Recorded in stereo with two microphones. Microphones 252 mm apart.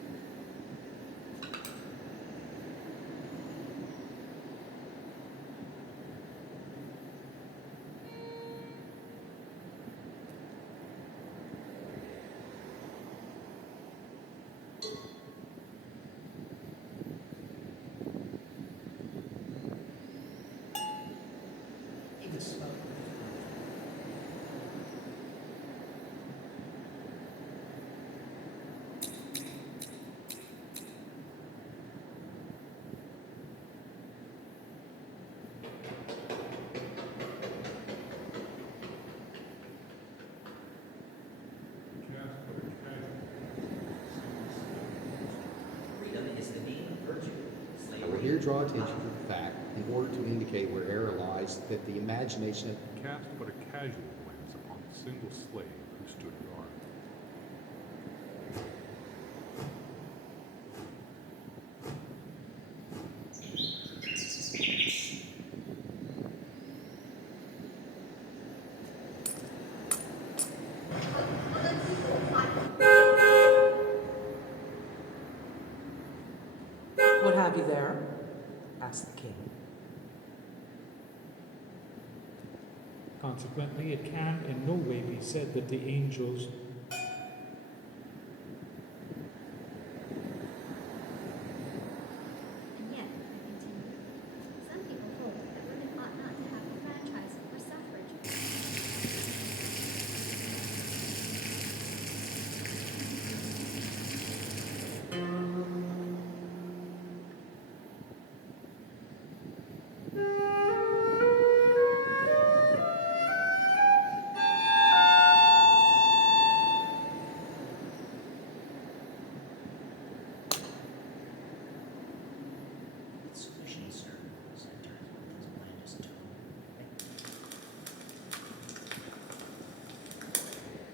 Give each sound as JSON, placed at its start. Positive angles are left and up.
{"t": 1.4, "sound": "crushing", "side_deg": -15, "distance_m": 2.5}
{"t": 8.0, "sound": "a violin", "side_deg": -75, "distance_m": 3.5}
{"t": 14.8, "sound": "a cowbell", "side_deg": -30, "distance_m": 3.0}
{"t": 20.8, "sound": "a bell", "side_deg": 30, "distance_m": 0.7}
{"t": 22.2, "sound": "a man speaking", "side_deg": 30, "distance_m": 3.0}
{"t": 29.0, "sound": "scissors", "side_deg": -40, "distance_m": 5.0}
{"t": 35.6, "sound": "running footsteps", "side_deg": -30, "distance_m": 6.0}
{"t": 41.9, "sound": "a man speaking", "side_deg": -30, "distance_m": 5.5}
{"t": 46.0, "sound": "a man speaking", "side_deg": -60, "distance_m": 6.0}
{"t": 48.0, "sound": "a man speaking", "side_deg": -25, "distance_m": 1.0}
{"t": 52.9, "sound": "a man speaking", "side_deg": -5, "distance_m": 0.7}
{"t": 58.5, "sound": "a whoosh", "side_deg": 10, "distance_m": 1.3}
{"t": 63.3, "sound": "a bird", "side_deg": -30, "distance_m": 6.5}
{"t": 69.2, "sound": "a dropped coin", "side_deg": 5, "distance_m": 0.6}
{"t": 70.9, "sound": "a bird", "side_deg": 55, "distance_m": 0.7}
{"t": 72.8, "sound": "a car horn", "side_deg": -35, "distance_m": 3.0}
{"t": 77.2, "sound": "a woman speaking", "side_deg": 20, "distance_m": 1.0}
{"t": 83.2, "sound": "a man speaking", "side_deg": 30, "distance_m": 1.0}
{"t": 86.9, "sound": "a bell", "side_deg": -75, "distance_m": 3.0}
{"t": 92.8, "sound": "a woman speaking", "side_deg": -60, "distance_m": 1.5}
{"t": 98.2, "sound": "boiling", "side_deg": 35, "distance_m": 1.4}
{"t": 105.1, "sound": "a guitar", "side_deg": -5, "distance_m": 1.9}
{"t": 110.2, "sound": "a flute", "side_deg": 75, "distance_m": 1.3}
{"t": 114.3, "sound": "a violin", "side_deg": -70, "distance_m": 5.0}
{"t": 120.5, "sound": "breaking glass", "side_deg": 20, "distance_m": 0.8}
{"t": 123.2, "sound": "a man speaking", "side_deg": 45, "distance_m": 2.0}
{"t": 127.0, "sound": "frying", "side_deg": -45, "distance_m": 1.5}